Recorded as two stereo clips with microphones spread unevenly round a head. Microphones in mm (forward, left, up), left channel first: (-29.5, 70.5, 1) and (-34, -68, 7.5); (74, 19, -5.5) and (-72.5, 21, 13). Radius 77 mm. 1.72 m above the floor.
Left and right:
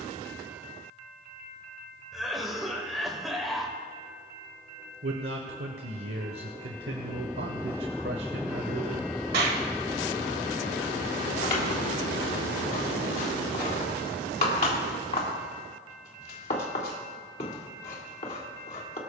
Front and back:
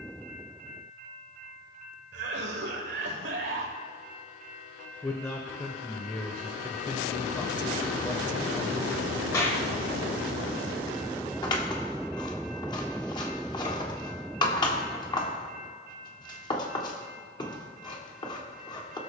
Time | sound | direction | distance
2.1 | a cough | straight behind | 1.1 m
5.0 | a man speaking | 75° right | 1.1 m
9.3 | a clap | 75° right | 2 m
11.4 | scissors | 55° left | 1.8 m